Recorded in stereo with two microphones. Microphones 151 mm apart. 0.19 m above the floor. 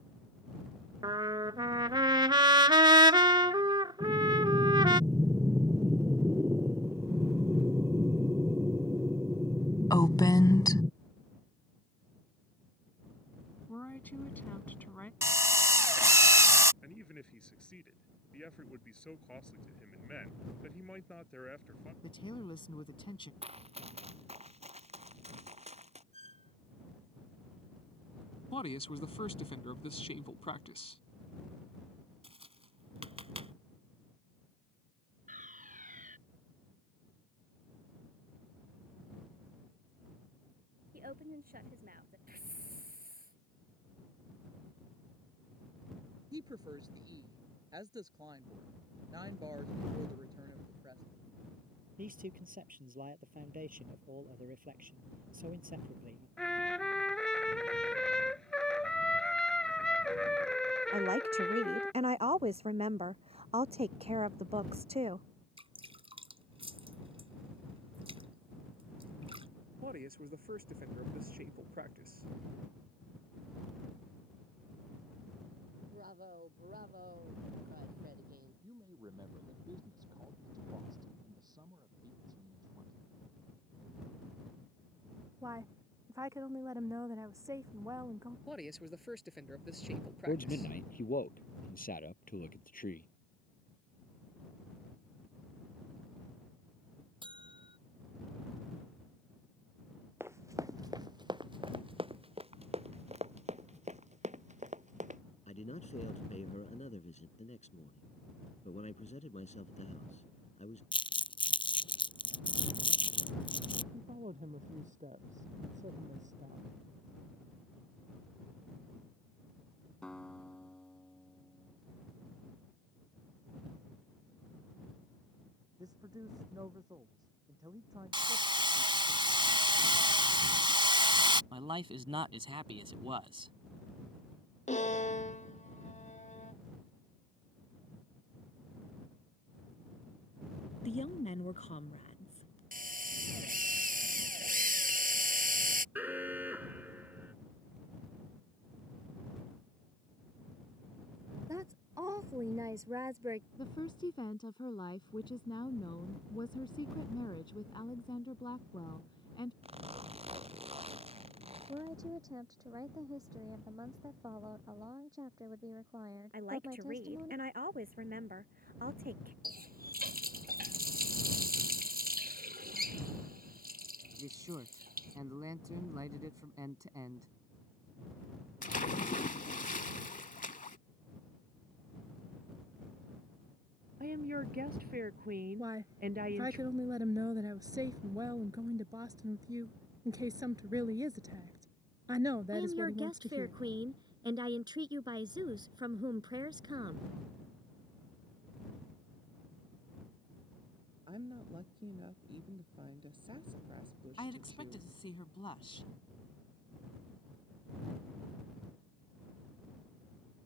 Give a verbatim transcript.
Opened. Were I to attempt to write... And even if he succeeded, the effort would be so costly to him and men that he might not thereafter find... The tailor listened with attention. Claudius was the first defender of this shameful practice. He opened and shut his mouth. He prefers the E, as does Kleinborg, nine bars before the return of the present. These two conceptions lie at the foundation of all other reflection, so inseparably. I like to read, and I always remember. I'll take care of the books, too. Claudius was the first defender of this shameful practice. Bravo, bravo, cried Fredegate. You may remember that business called me to Boston in the summer of eighteen twenty. Why? If I could only let him know that I was safe and well and comfortable. Claudius was the first defender of this shameful practice. Towards midnight, he woke and sat up to look at the tree. I did not fail to pay her another visit the next morning, but when I presented myself at the house, I was... He followed him a few steps and suddenly stopped. This produced no results until he tried to substitute. My life is not as happy as it was. The young men were comrades. That's awfully nice raspberry. The first event of her life, which is now known, was her secret marriage with Alexander Blackwell, and... Were I to attempt to write the history of the months that followed, a long chapter would be required. I like to read, and I always remember. I'll take... It is short, and the lantern lighted it from end to end. I am your guest, fair queen. Why? And I if I could only let him know that I was safe and well and going to Boston with you, in case Sumter really is attacked. I know that I is what he wants to hear. I am your guest, fair queen, and I entreat you by Zeus, from whom prayers come. I'm not lucky enough even to find a sassafras bush. I had expected to see her blush.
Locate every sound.
1.0 s a trumpet: 30° right (ahead or behind)
4.0 s breathing: 15° right (ahead or behind)
9.9 s a woman speaking: 25° left (ahead or behind)
13.7 s a woman speaking: 10° left (ahead or behind)
15.2 s a drill: 20° right (ahead or behind)
16.8 s a man speaking: 5° left (ahead or behind)
22.0 s a man speaking: 35° left (ahead or behind)
23.4 s running footsteps: 40° right (ahead or behind); by 26.0 s 45° right (ahead or behind)
26.1 s a squeak: 50° right (ahead or behind)
28.5 s a man speaking: 40° left (ahead or behind)
32.2 s tapping: 40° right (ahead or behind)
35.3 s a fire alarm: 60° right (ahead or behind)
40.9 s a woman speaking: 75° right (ahead or behind)
42.3 s a hiss: 75° right (ahead or behind)
46.3 s a woman speaking: 25° right (ahead or behind)
52.0 s a man speaking: 70° right (ahead or behind)
56.4 s a trumpet: 5° left (ahead or behind)
60.9 s a woman speaking: 45° right (ahead or behind)
65.6 s dripping: 40° right (ahead or behind)
69.8 s a man speaking: 80° right
75.9 s a woman speaking: 75° right (ahead or behind)
78.6 s a man speaking: 25° right (ahead or behind)
85.4 s a woman speaking: 20° right (ahead or behind)
88.5 s a man speaking: centre (ahead or behind)
90.3 s a man speaking: 70° left (ahead or behind)
97.2 s a buzzer: 35° right (ahead or behind)
100.2 s running footsteps: 15° right (ahead or behind); by 105.2 s 55° right (ahead or behind)
105.5 s a man speaking: 50° left (ahead or behind)
110.9 s crumpling: 35° left (ahead or behind)
113.9 s a woman speaking: 55° right (ahead or behind)
120.0 s a guitar: 5° left (ahead or behind)
125.8 s a man speaking: 25° right (ahead or behind)
128.1 s hammering: 35° right (ahead or behind)
131.5 s a man speaking: 35° right (ahead or behind)
134.7 s a violin: 50° left (ahead or behind)
140.8 s a woman speaking: 50° left (ahead or behind)
142.7 s a drill: 65° right (ahead or behind)
145.9 s an alarm: 10° right (ahead or behind)
151.5 s a woman speaking: 20° right (ahead or behind)
153.6 s a woman speaking: 30° left (ahead or behind)
159.6 s a zipper: 40° right (ahead or behind)
161.7 s a woman speaking: 25° right (ahead or behind)
166.3 s a woman speaking: 75° right (ahead or behind)
169.4 s a running tap: 80° right
174.2 s a man speaking: 25° right (ahead or behind)
178.6 s a splash: 60° left (ahead or behind)
184.0 s a woman speaking: 80° right
185.6 s a woman speaking: 25° right (ahead or behind)
192.5 s a woman speaking: 30° right (ahead or behind)
201.1 s a woman speaking: 35° right (ahead or behind)
204.2 s a woman speaking: 35° left (ahead or behind)